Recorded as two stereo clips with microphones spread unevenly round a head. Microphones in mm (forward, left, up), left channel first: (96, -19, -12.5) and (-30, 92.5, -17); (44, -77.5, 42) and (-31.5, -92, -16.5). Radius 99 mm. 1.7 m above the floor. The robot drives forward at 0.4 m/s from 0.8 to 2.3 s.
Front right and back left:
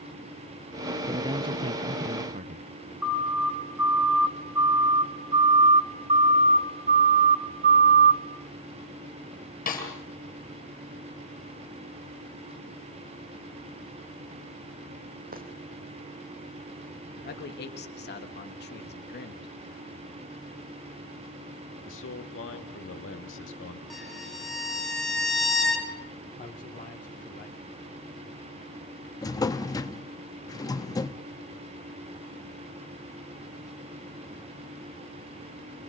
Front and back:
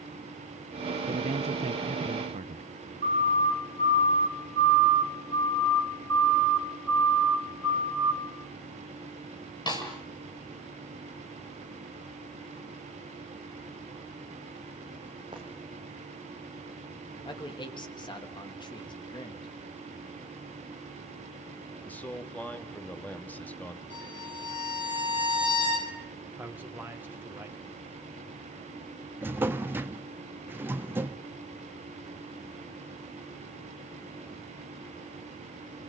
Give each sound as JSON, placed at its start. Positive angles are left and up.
{"t": 1.1, "sound": "a man speaking", "azimuth_deg": 180, "distance_m": 0.6}
{"t": 3.0, "sound": "a siren", "azimuth_deg": 55, "distance_m": 3.5}
{"t": 9.7, "sound": "a snare drum", "azimuth_deg": 0, "distance_m": 8.5}
{"t": 15.3, "sound": "footsteps", "azimuth_deg": 105, "distance_m": 4.0}
{"t": 17.2, "sound": "a man speaking", "azimuth_deg": -15, "distance_m": 3.5}
{"t": 21.9, "sound": "a man speaking", "azimuth_deg": -50, "distance_m": 3.0}
{"t": 23.9, "sound": "a violin", "azimuth_deg": 45, "distance_m": 5.0}
{"t": 26.4, "sound": "a man speaking", "azimuth_deg": -95, "distance_m": 1.9}
{"t": 29.2, "sound": "a drawer", "azimuth_deg": -25, "distance_m": 1.1}